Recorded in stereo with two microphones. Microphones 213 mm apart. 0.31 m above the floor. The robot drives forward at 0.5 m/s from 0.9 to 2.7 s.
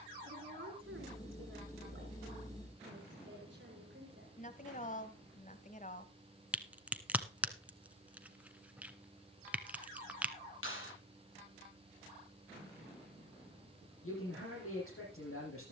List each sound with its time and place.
0.2 s a woman speaking: 70° right (ahead or behind), 3 m; by 4.3 s 60° right (ahead or behind), 3.5 m
4.4 s a woman speaking: 35° left (ahead or behind), 1.5 m
6.5 s a crack: 5° right (ahead or behind), 0.9 m
10.6 s a clap: 70° left (ahead or behind), 8.5 m
14.0 s a man speaking: 85° left, 9.5 m